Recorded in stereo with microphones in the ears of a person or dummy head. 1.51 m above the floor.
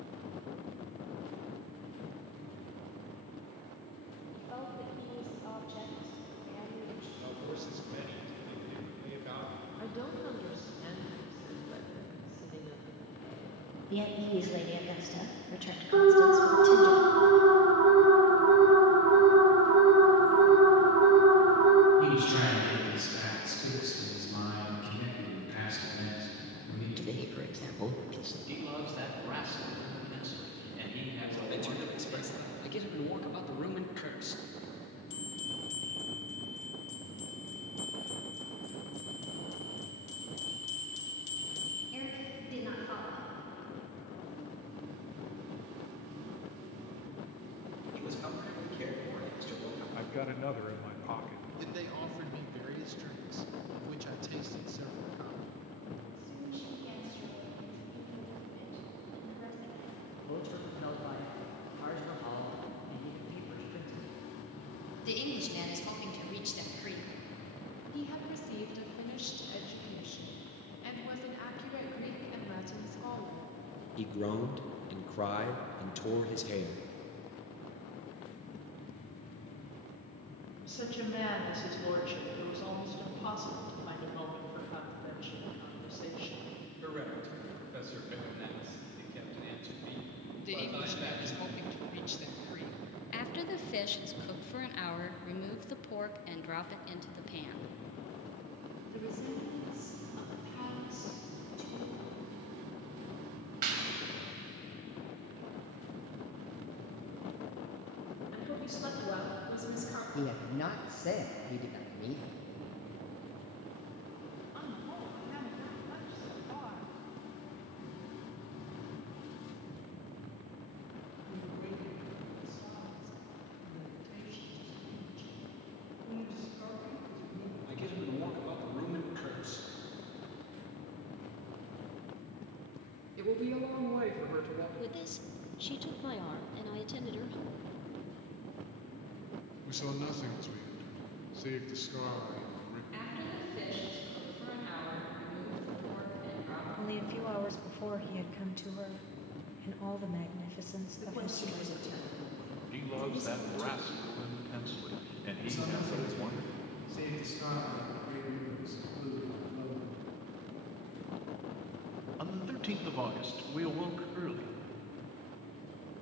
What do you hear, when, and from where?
4.3 s a woman speaking: 15° left (ahead or behind), 0.8 m
7.2 s a man speaking: 45° right (ahead or behind), 1.4 m
9.8 s a woman speaking: 10° left (ahead or behind), 1.3 m
13.9 s a woman speaking: 35° left (ahead or behind), 1.3 m
15.9 s an alarm: 40° right (ahead or behind), 1.5 m
22.0 s a man speaking: 80° left, 4 m
27.0 s a man speaking: 5° left (ahead or behind), 0.9 m
28.5 s a man speaking: 15° right (ahead or behind), 2 m
31.2 s a man speaking: 80° left, 1.7 m
32.6 s a man speaking: 60° left (ahead or behind), 1.2 m
35.1 s a bell: 70° left (ahead or behind), 2.0 m
41.9 s a woman speaking: 5° left (ahead or behind), 3 m
47.9 s a man speaking: 10° left (ahead or behind), 3.5 m
49.9 s a man speaking: 45° left (ahead or behind), 0.5 m
51.6 s a man speaking: 75° right (ahead or behind), 0.8 m
56.0 s a woman speaking: 15° left (ahead or behind), 4.5 m
60.3 s a man speaking: 60° left (ahead or behind), 0.9 m
65.0 s a woman speaking: 60° left (ahead or behind), 1.4 m
67.9 s a woman speaking: 65° left (ahead or behind), 1.1 m
74.0 s a man speaking: 35° left (ahead or behind), 0.5 m
80.6 s a woman speaking: 35° left (ahead or behind), 2.5 m
86.8 s a man speaking: 15° right (ahead or behind), 3.5 m
90.4 s a woman speaking: 35° left (ahead or behind), 1.0 m
93.1 s a woman speaking: 40° left (ahead or behind), 0.5 m
98.9 s a woman speaking: 65° left (ahead or behind), 3 m
103.6 s a clap: 50° right (ahead or behind), 1.5 m
108.3 s a woman speaking: 75° left (ahead or behind), 1.4 m
110.1 s a man speaking: 45° left (ahead or behind), 0.5 m
114.5 s a woman speaking: 10° left (ahead or behind), 1.6 m
121.3 s a woman speaking: 50° left (ahead or behind), 3 m
127.7 s a man speaking: 65° left (ahead or behind), 1.9 m
133.2 s a woman speaking: 75° right (ahead or behind), 0.6 m
134.8 s a woman speaking: 25° left (ahead or behind), 0.5 m
139.7 s a man speaking: 55° left (ahead or behind), 1.0 m
142.9 s a woman speaking: 10° left (ahead or behind), 3 m
146.8 s a woman speaking: 10° left (ahead or behind), 0.6 m
151.0 s a woman speaking: 70° left (ahead or behind), 1.9 m
152.7 s a man speaking: 10° left (ahead or behind), 0.9 m
155.4 s a man speaking: 80° left, 2.5 m
162.2 s a man speaking: 10° right (ahead or behind), 0.8 m